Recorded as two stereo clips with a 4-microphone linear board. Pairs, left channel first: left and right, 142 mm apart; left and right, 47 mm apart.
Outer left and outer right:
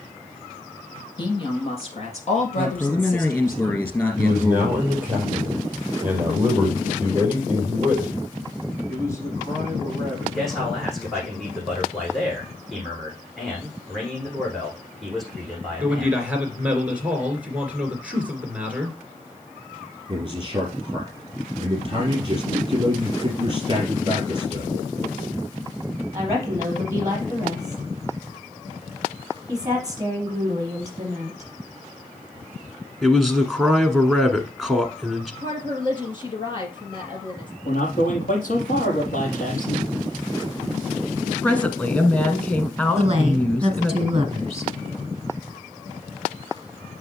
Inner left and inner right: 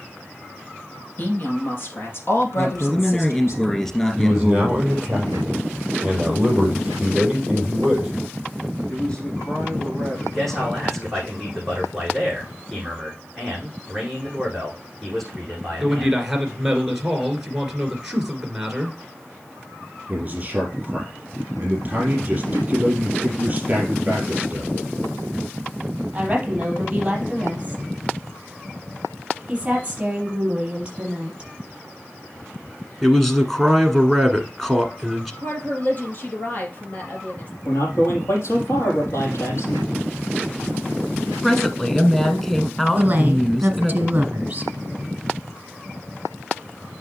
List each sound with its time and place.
1.2 s a woman speaking: 35° left (ahead or behind), 4 m; by 3.6 s 65° left (ahead or behind), 4.5 m
2.6 s a man speaking: 15° left (ahead or behind), 2.5 m
4.2 s a man speaking: 15° right (ahead or behind), 5.5 m
8.9 s a man speaking: 20° left (ahead or behind), 6 m
10.3 s a man speaking: centre (ahead or behind), 6.5 m
15.8 s a man speaking: 10° right (ahead or behind), 2.5 m
20.1 s a man speaking: 30° right (ahead or behind), 4.5 m
26.1 s a woman speaking: 25° right (ahead or behind), 4.5 m
33.0 s a man speaking: centre (ahead or behind), 1.5 m
35.4 s a woman speaking: 35° left (ahead or behind), 3.5 m
37.6 s a man speaking: 60° left (ahead or behind), 5.5 m
41.4 s a woman speaking: 10° left (ahead or behind), 1.2 m
42.9 s a woman speaking: 30° right (ahead or behind), 1.4 m